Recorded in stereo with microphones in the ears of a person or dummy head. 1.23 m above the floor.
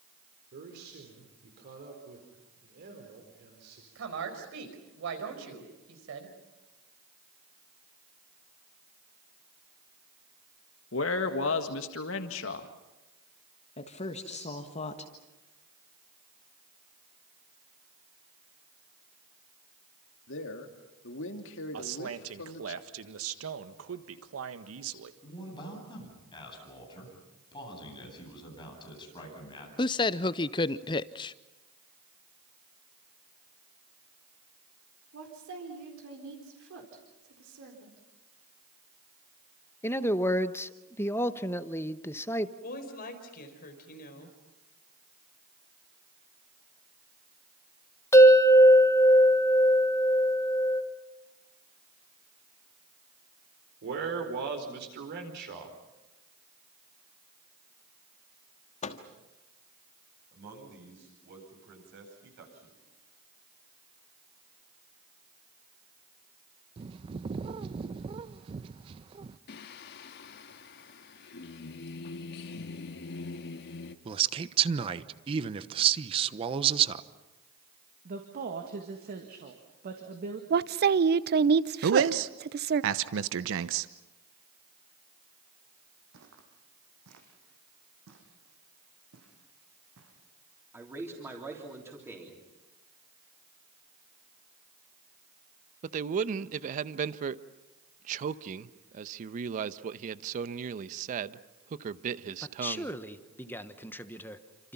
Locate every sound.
0.5 s a man speaking: 60° right (ahead or behind), 4.5 m
4.0 s a woman speaking: 70° right (ahead or behind), 5 m
10.9 s a man speaking: 70° left (ahead or behind), 1.6 m
13.8 s a woman speaking: 35° left (ahead or behind), 1.5 m
20.3 s a man speaking: 70° left (ahead or behind), 2.5 m
21.7 s a man speaking: 70° right (ahead or behind), 1.6 m
25.2 s a man speaking: 25° left (ahead or behind), 9 m
29.8 s a man speaking: 25° left (ahead or behind), 0.5 m
35.1 s a woman speaking: 65° right (ahead or behind), 4 m
39.8 s a man speaking: 15° left (ahead or behind), 0.9 m
42.6 s a woman speaking: 50° left (ahead or behind), 5 m
48.1 s a bell: 15° left (ahead or behind), 1.6 m
53.8 s a man speaking: 50° right (ahead or behind), 4.5 m
58.8 s a microwave: 40° left (ahead or behind), 1.4 m
60.3 s a man speaking: 60° right (ahead or behind), 8 m
66.8 s a bird: 30° right (ahead or behind), 0.7 m
69.5 s singing: 45° left (ahead or behind), 0.9 m
74.0 s a man speaking: 30° right (ahead or behind), 1.1 m
78.0 s a woman speaking: 45° right (ahead or behind), 2 m
80.5 s a woman speaking: 45° right (ahead or behind), 0.7 m
81.8 s a man speaking: 70° right (ahead or behind), 0.8 m
86.1 s footsteps: 70° right (ahead or behind), 4 m; by 90.1 s 75° right (ahead or behind), 6.5 m
90.7 s a man speaking: 10° right (ahead or behind), 3.5 m
95.8 s a man speaking: 45° right (ahead or behind), 0.9 m
102.4 s a man speaking: 10° left (ahead or behind), 1.2 m